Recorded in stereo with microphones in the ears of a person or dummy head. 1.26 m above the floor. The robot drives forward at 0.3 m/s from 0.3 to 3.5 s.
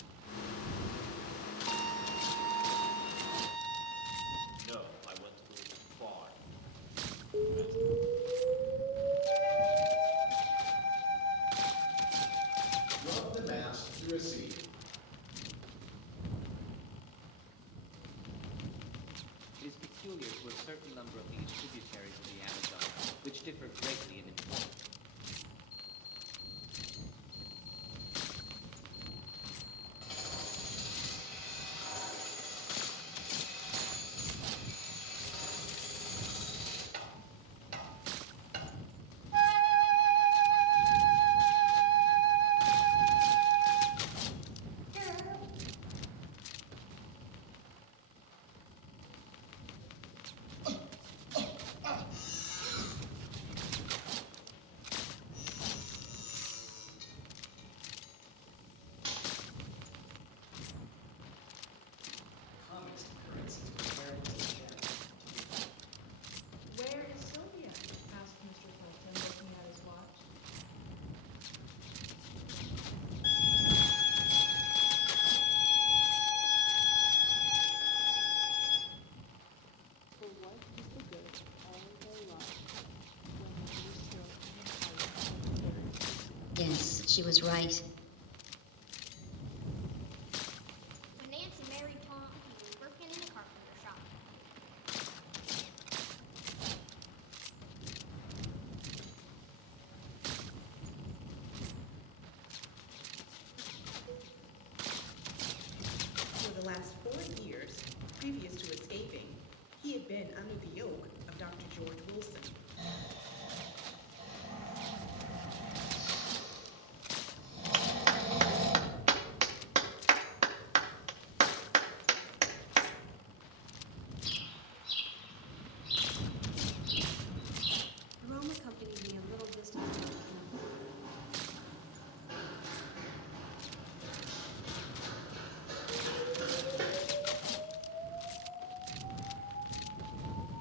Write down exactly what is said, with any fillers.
No, I want to go to the farm. Drop the mask to receive. It is peculiar to a certain number of these tributaries of the Amazon, which differ greatly in importance. Where is Sylvia? Asked Mister Felton, looking at his watch. For what is the good of all their love when it is still in the heart of the third person? Yes, she was right. When Nancy married Tom, he was working in a carpenter shop. For the last four years, previous to escaping, he had been under the yoke of Doctor George Wilson. Rome accompanied me a little distance from the camp.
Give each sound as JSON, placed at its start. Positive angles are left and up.
{"t": 1.7, "sound": "a violin", "side_deg": -65, "distance_m": 1.3}
{"t": 4.6, "sound": "a man speaking", "side_deg": -85, "distance_m": 1.6}
{"t": 7.3, "sound": "an explosion", "side_deg": -20, "distance_m": 0.6}
{"t": 9.3, "sound": "a flute", "side_deg": 60, "distance_m": 2.5}
{"t": 13.0, "sound": "a man speaking", "side_deg": 25, "distance_m": 7.0}
{"t": 19.6, "sound": "a man speaking", "side_deg": 10, "distance_m": 0.8}
{"t": 25.7, "sound": "an alarm clock", "side_deg": 15, "distance_m": 3.5}
{"t": 30.0, "sound": "hammering", "side_deg": 5, "distance_m": 5.5}
{"t": 36.9, "sound": "tapping", "side_deg": -50, "distance_m": 1.7}
{"t": 39.3, "sound": "a flute", "side_deg": -65, "distance_m": 0.7}
{"t": 44.9, "sound": "a child speaking", "side_deg": -40, "distance_m": 2.0}
{"t": 50.6, "sound": "a shout", "side_deg": -60, "distance_m": 1.2}
{"t": 52.1, "sound": "a squeak", "side_deg": 60, "distance_m": 2.5}
{"t": 59.0, "sound": "dishes clattering", "side_deg": -25, "distance_m": 1.4}
{"t": 62.5, "sound": "a man speaking", "side_deg": 45, "distance_m": 4.0}
{"t": 66.7, "sound": "a woman speaking", "side_deg": 65, "distance_m": 0.9}
{"t": 73.2, "sound": "a violin", "side_deg": 20, "distance_m": 6.5}
{"t": 80.2, "sound": "a woman speaking", "side_deg": 20, "distance_m": 0.5}
{"t": 86.6, "sound": "a woman speaking", "side_deg": 70, "distance_m": 0.8}
{"t": 91.2, "sound": "a woman speaking", "side_deg": -75, "distance_m": 1.1}
{"t": 104.1, "sound": "a cowbell", "side_deg": -65, "distance_m": 1.2}
{"t": 106.4, "sound": "a woman speaking", "side_deg": 50, "distance_m": 0.9}
{"t": 112.8, "sound": "snoring", "side_deg": -30, "distance_m": 3.0}
{"t": 117.7, "sound": "a clap", "side_deg": -35, "distance_m": 0.6}
{"t": 124.2, "sound": "a bird", "side_deg": 5, "distance_m": 3.5}
{"t": 128.2, "sound": "a woman speaking", "side_deg": -80, "distance_m": 1.0}
{"t": 129.7, "sound": "running footsteps", "side_deg": -20, "distance_m": 4.5}
{"t": 135.9, "sound": "an explosion", "side_deg": 35, "distance_m": 5.5}